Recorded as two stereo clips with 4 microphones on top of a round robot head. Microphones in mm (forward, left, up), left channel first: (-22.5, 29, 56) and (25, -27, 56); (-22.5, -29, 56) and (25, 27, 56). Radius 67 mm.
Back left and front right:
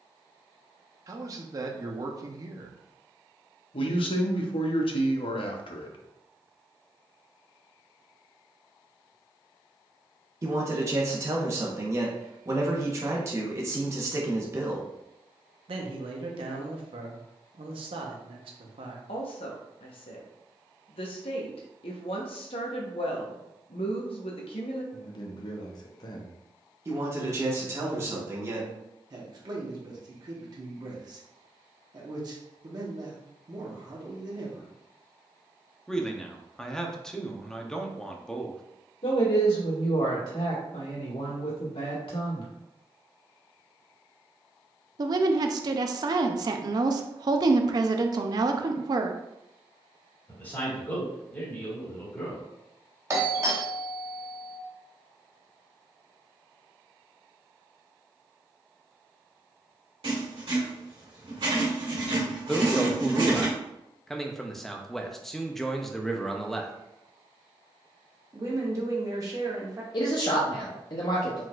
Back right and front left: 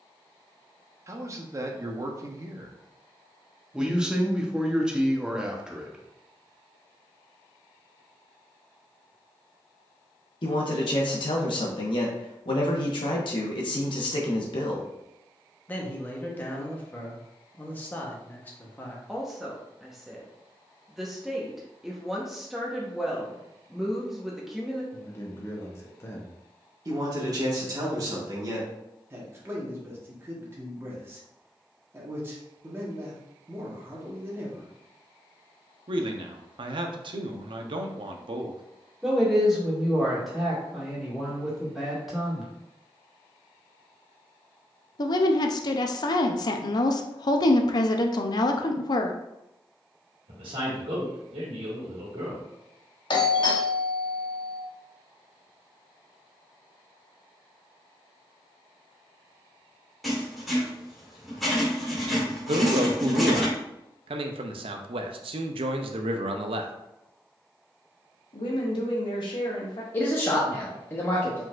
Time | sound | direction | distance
1.1 | a man speaking | 5° right | 0.7 m
3.7 | a man speaking | 130° left | 0.8 m
10.4 | a man speaking | 105° right | 1.0 m
15.7 | a man speaking | 65° right | 0.9 m
19.1 | a woman speaking | 135° left | 1.0 m
24.9 | a man speaking | 170° left | 0.8 m
26.9 | a man speaking | 5° left | 1.5 m
29.1 | a man speaking | 15° right | 1.2 m
35.9 | a man speaking | 45° left | 0.7 m
39.0 | a man speaking | 135° left | 1.9 m
45.0 | a woman speaking | 95° right | 0.5 m
50.3 | a man speaking | 60° left | 1.6 m
53.1 | a doorbell | 105° right | 0.9 m
60.0 | writing | 40° right | 2 m
62.5 | a man speaking | 45° left | 0.5 m
68.3 | a woman speaking | 100° right | 0.9 m
69.9 | a man speaking | 165° left | 0.8 m